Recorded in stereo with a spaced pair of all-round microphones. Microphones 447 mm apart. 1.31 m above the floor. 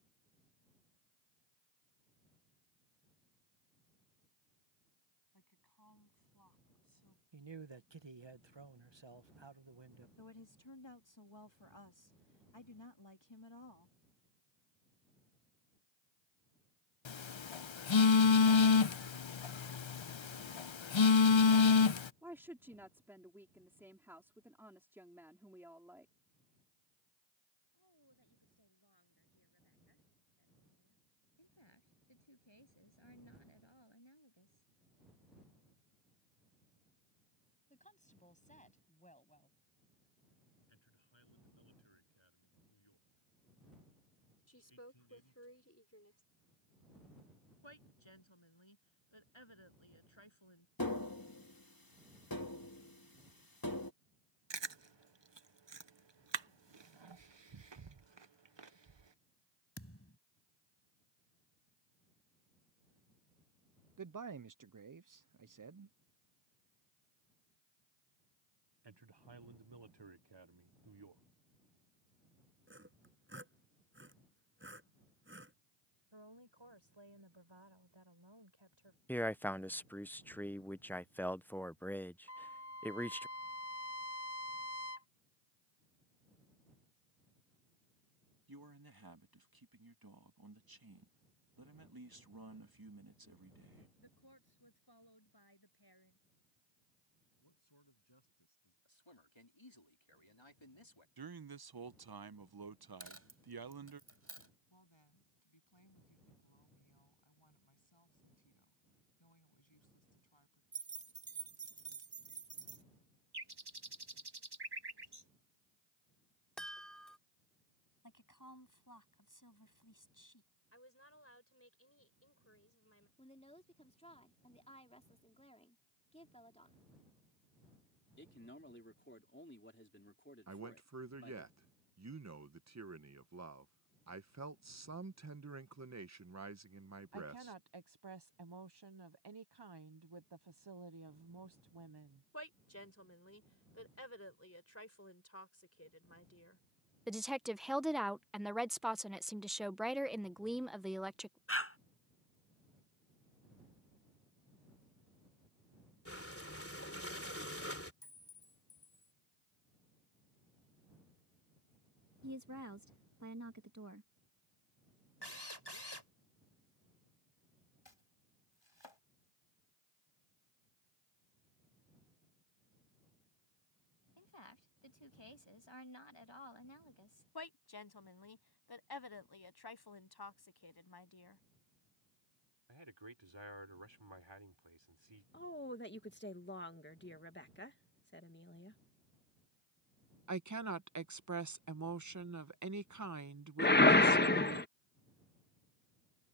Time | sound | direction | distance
5.3 | a woman speaking | 55° left (ahead or behind) | ?
7.3 | a man speaking | 70° right (ahead or behind) | ?
10.2 | a woman speaking | 75° left (ahead or behind) | ?
17.1 | a phone buzzing | 80° left | ?
22.2 | a woman speaking | 5° right (ahead or behind) | ?
27.7 | a woman speaking | 55° left (ahead or behind) | ?
31.4 | a woman speaking | 75° left (ahead or behind) | ?
37.7 | a woman speaking | 15° left (ahead or behind) | ?
40.7 | a man speaking | 80° left | ?
44.5 | a woman speaking | 35° left (ahead or behind) | ?
47.6 | a woman speaking | 85° left | ?
50.8 | tapping | 50° left (ahead or behind) | ?
54.5 | chewing | 70° right (ahead or behind) | ?
59.8 | a thud | 30° left (ahead or behind) | ?
64.0 | a man speaking | 45° right (ahead or behind) | ?
68.8 | a man speaking | 65° right (ahead or behind) | ?
72.7 | sawing | 25° right (ahead or behind) | ?
76.1 | a woman speaking | 75° right (ahead or behind) | ?
79.1 | a man speaking | 5° left (ahead or behind) | ?
82.3 | a trumpet | 80° right | ?
88.5 | a man speaking | 50° right (ahead or behind) | ?
94.0 | a woman speaking | 55° left (ahead or behind) | ?
97.4 | a man speaking | 65° left (ahead or behind) | ?
98.8 | a man speaking | 85° left | ?
101.2 | a man speaking | 55° right (ahead or behind) | ?
103.0 | a dropped coin | 35° right (ahead or behind) | ?
104.7 | a woman speaking | 90° left | ?
110.7 | keys jangling | 75° right (ahead or behind) | ?
113.3 | a bird | 60° right (ahead or behind) | ?
116.6 | a chime | centre (ahead or behind) | ?
118.0 | a woman speaking | 45° left (ahead or behind) | ?
120.7 | a woman speaking | 30° left (ahead or behind) | ?
123.2 | a woman speaking | 15° left (ahead or behind) | ?
128.2 | a man speaking | 25° left (ahead or behind) | ?
130.5 | a man speaking | 40° right (ahead or behind) | ?
137.1 | a woman speaking | 60° right (ahead or behind) | ?
142.3 | a woman speaking | 30° left (ahead or behind) | ?
147.1 | a woman speaking | centre (ahead or behind) | ?
151.5 | a dog barking | 30° left (ahead or behind) | ?
156.1 | breathing | 30° left (ahead or behind) | ?
158.0 | a clink | 65° left (ahead or behind) | ?
162.2 | a woman speaking | 40° right (ahead or behind) | ?
165.2 | a drill | 65° left (ahead or behind) | ?
167.8 | chopping | 70° left (ahead or behind) | ?
174.2 | a woman speaking | 70° left (ahead or behind) | ?
177.3 | a woman speaking | 55° left (ahead or behind) | ?
182.7 | a man speaking | 70° right (ahead or behind) | ?
185.3 | a woman speaking | 25° left (ahead or behind) | ?
190.3 | a woman speaking | 40° right (ahead or behind) | ?
193.6 | a whoosh | 25° left (ahead or behind) | ?